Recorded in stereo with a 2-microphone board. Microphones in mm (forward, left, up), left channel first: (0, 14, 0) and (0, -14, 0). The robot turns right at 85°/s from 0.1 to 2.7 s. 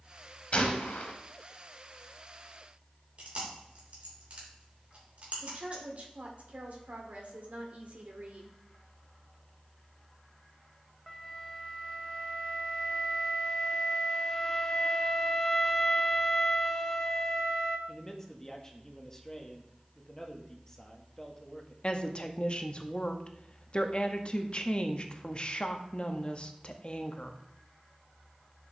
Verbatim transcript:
The chart which plots Carol's progress is not easy to read. In the midst of the action, he went astray and, with another deep sigh, fell to work again. As the technicians worked, their attitude changed from shock numbness to anger.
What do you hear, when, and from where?
0.5 s a gunshot: 45° left, 1.0 m; by 1.2 s 100° left, 1.0 m
3.2 s chewing: 50° right (ahead or behind), 3 m
5.4 s a woman speaking: 55° right (ahead or behind), 1.8 m
11.1 s a flute: 15° left (ahead or behind), 0.8 m
17.9 s a man speaking: 20° left (ahead or behind), 0.9 m
21.8 s a woman speaking: 35° left (ahead or behind), 0.8 m